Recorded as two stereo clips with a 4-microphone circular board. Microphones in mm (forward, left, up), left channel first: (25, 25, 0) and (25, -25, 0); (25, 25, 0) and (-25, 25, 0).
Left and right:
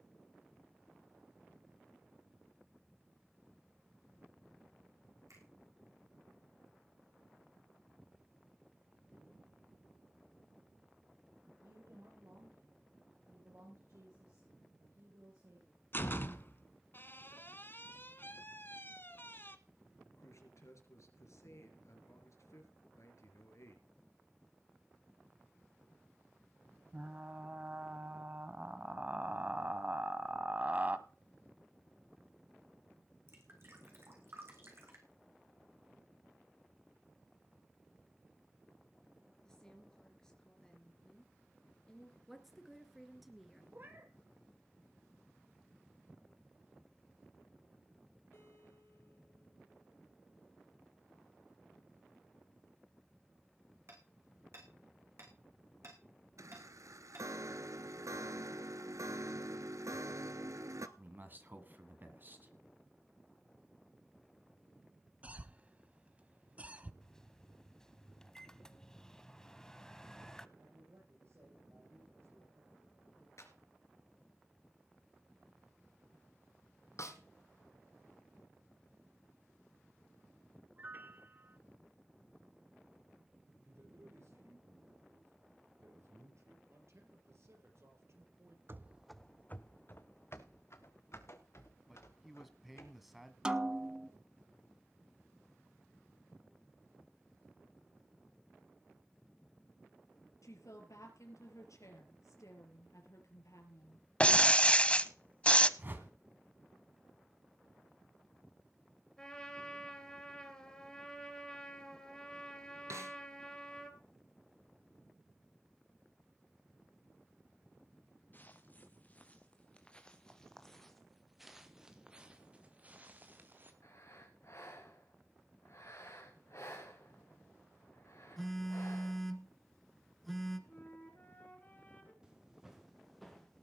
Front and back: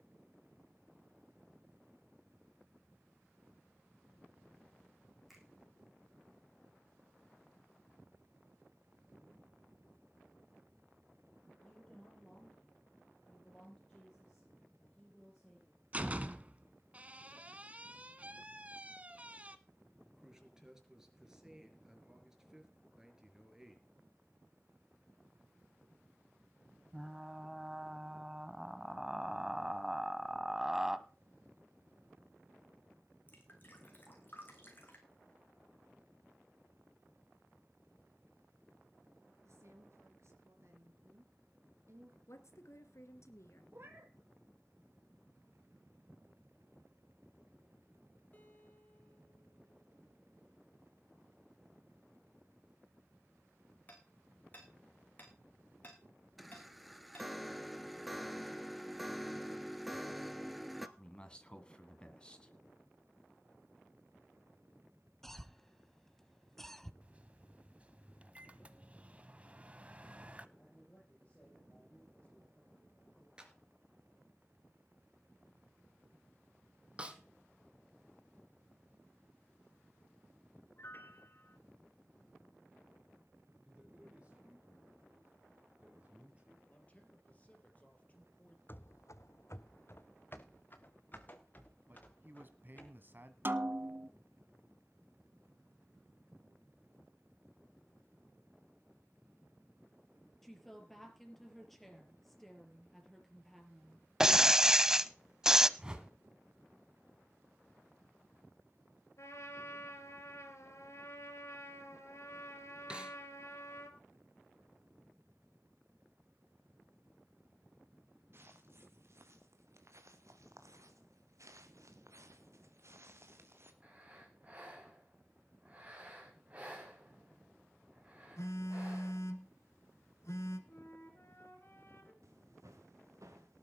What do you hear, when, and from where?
5.3 s a finger snap: 90° right, 8.5 m
11.6 s a woman speaking: 75° right, 5.5 m
15.9 s a door slam: 125° left, 1.2 m
20.1 s a man speaking: 105° left, 4 m
26.9 s frying: 105° right, 1.0 m
33.3 s dripping: 50° right, 3.5 m
39.5 s a woman speaking: 170° left, 3 m
42.3 s a woman speaking: straight ahead, 2.5 m
43.7 s a cat meowing: 140° right, 1.3 m
48.3 s a guitar: 60° left, 4 m
53.9 s hammering: 55° right, 4.5 m
56.4 s a chime: 90° right, 1.0 m
61.0 s a man speaking: 60° right, 1.8 m
65.2 s a cough: 75° right, 1.0 m
67.0 s a microwave: 155° left, 0.8 m
70.6 s a man speaking: 65° right, 8.5 m
73.4 s a clap: 110° left, 3 m
77.0 s a snare drum: 115° left, 1.7 m
80.8 s a piano: 40° right, 0.9 m
83.6 s a man speaking: 115° right, 6 m
86.7 s a man speaking: 60° right, 4 m
88.7 s running footsteps: 45° right, 0.6 m; by 92.9 s 60° left, 4.5 m
91.9 s a man speaking: 175° right, 1.6 m
93.5 s a snare drum: 160° right, 0.8 m
100.4 s a woman speaking: 90° left, 4.5 m
104.2 s breaking glass: 120° left, 0.7 m
105.8 s a whoosh: 115° right, 2 m
109.2 s a trumpet: 15° left, 3.5 m
112.9 s a snare drum: 110° right, 1.4 m
118.3 s footsteps: 145° left, 3 m; by 123.7 s 140° right, 2.5 m
123.8 s breathing: 120° left, 4 m
128.4 s a phone buzzing: straight ahead, 1.8 m
130.7 s a flute: 35° left, 3.5 m
132.2 s footsteps: 165° right, 4 m; by 133.6 s 170° left, 4 m